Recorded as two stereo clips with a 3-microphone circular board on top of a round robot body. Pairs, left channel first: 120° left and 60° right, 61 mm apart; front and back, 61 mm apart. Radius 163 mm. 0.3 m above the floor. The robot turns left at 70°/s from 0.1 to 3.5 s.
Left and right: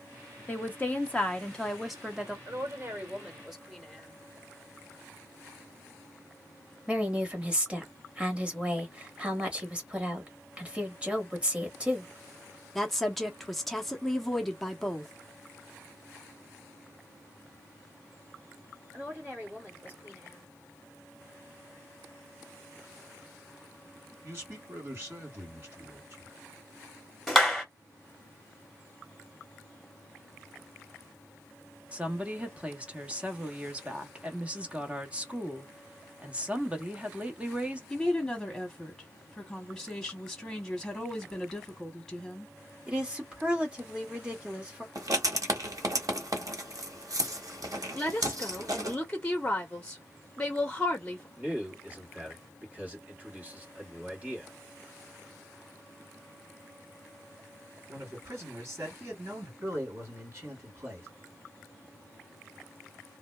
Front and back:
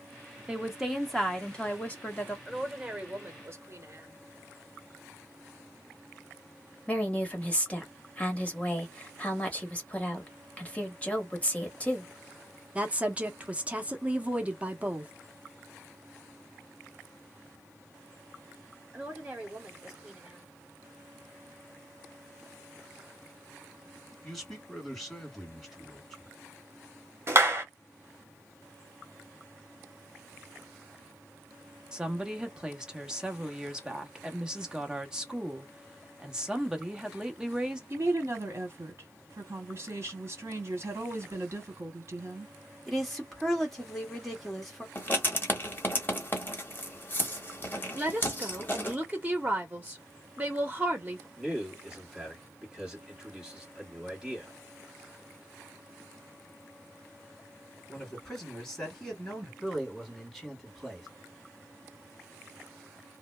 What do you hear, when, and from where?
0.5 s a woman speaking: 125° left, 1.1 m; by 2.4 s 5° right, 1.1 m
2.5 s a woman speaking: 70° right, 1.3 m; by 4.2 s 145° right, 1.3 m
6.9 s a woman speaking: 25° right, 1.4 m
12.8 s a woman speaking: 155° right, 0.9 m
18.9 s a woman speaking: 110° right, 1.8 m
24.2 s a man speaking: 85° right, 2 m
27.3 s a clap: 150° right, 1.6 m
31.9 s a woman speaking: 110° right, 1.1 m
37.9 s a woman speaking: 155° right, 1.7 m
42.9 s a woman speaking: 80° right, 1.5 m
45.0 s writing: 55° right, 1.2 m
48.0 s a woman speaking: 165° left, 1.1 m
51.4 s a man speaking: 110° right, 1.8 m
57.9 s a man speaking: 85° right, 1.9 m
59.6 s a man speaking: 90° right, 2 m